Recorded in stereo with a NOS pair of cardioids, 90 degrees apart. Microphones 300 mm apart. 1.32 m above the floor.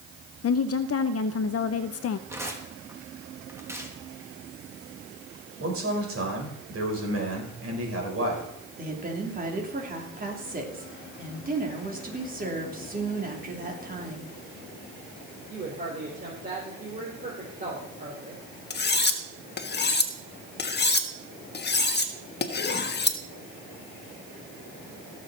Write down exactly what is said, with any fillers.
Then he jumped down again from his elevated stand. Once on a time, there was a man, and he had a wife. They had been invited for half past six, and dinner was to be served soon after that time. You would hardly attempt that if you were in perfect health, Arthur.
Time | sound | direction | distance
0.4 | a woman speaking | 50° left | 0.6 m
2.3 | tearing paper | 10° right | 2.5 m
5.6 | a man speaking | 45° right | 5.5 m
8.8 | a woman speaking | 25° right | 3.5 m
15.5 | a woman speaking | 25° right | 4 m
18.7 | cutlery clinking | 35° left | 1.3 m